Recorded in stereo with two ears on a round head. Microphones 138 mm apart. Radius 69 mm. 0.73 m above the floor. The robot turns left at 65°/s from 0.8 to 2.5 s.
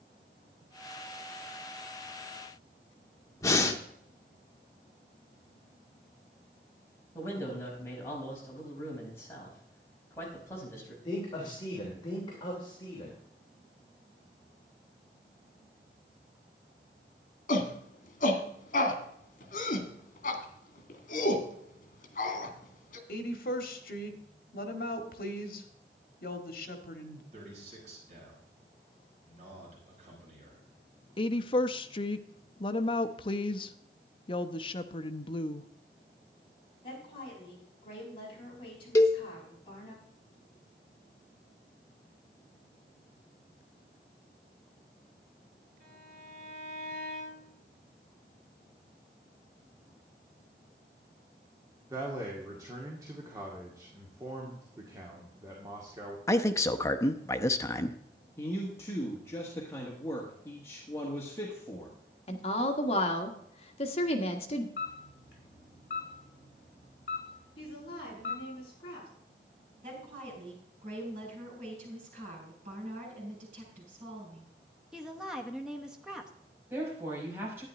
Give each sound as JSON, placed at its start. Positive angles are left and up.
{"t": 3.4, "sound": "breathing", "side_deg": 20, "distance_m": 0.8}
{"t": 7.2, "sound": "a man speaking", "side_deg": 20, "distance_m": 4.0}
{"t": 11.1, "sound": "a man speaking", "side_deg": 30, "distance_m": 2.5}
{"t": 17.5, "sound": "a shout", "side_deg": 55, "distance_m": 1.9}
{"t": 23.1, "sound": "a woman speaking", "side_deg": 65, "distance_m": 1.7}
{"t": 27.3, "sound": "a man speaking", "side_deg": -45, "distance_m": 5.5}
{"t": 31.2, "sound": "a woman speaking", "side_deg": 35, "distance_m": 0.6}
{"t": 36.8, "sound": "a woman speaking", "side_deg": 35, "distance_m": 6.0}
{"t": 39.0, "sound": "a cowbell", "side_deg": 20, "distance_m": 0.8}
{"t": 45.8, "sound": "a violin", "side_deg": -55, "distance_m": 4.5}
{"t": 51.9, "sound": "a man speaking", "side_deg": -25, "distance_m": 1.8}
{"t": 56.3, "sound": "a man speaking", "side_deg": 20, "distance_m": 0.6}
{"t": 58.4, "sound": "a man speaking", "side_deg": 20, "distance_m": 1.6}
{"t": 62.3, "sound": "a woman speaking", "side_deg": 40, "distance_m": 1.4}
{"t": 64.8, "sound": "a camera shutter", "side_deg": 55, "distance_m": 4.5}
{"t": 67.6, "sound": "a woman speaking", "side_deg": 35, "distance_m": 6.5}
{"t": 69.8, "sound": "a woman speaking", "side_deg": -50, "distance_m": 6.5}
{"t": 74.9, "sound": "a woman speaking", "side_deg": -5, "distance_m": 1.0}
{"t": 76.7, "sound": "a woman speaking", "side_deg": -15, "distance_m": 5.5}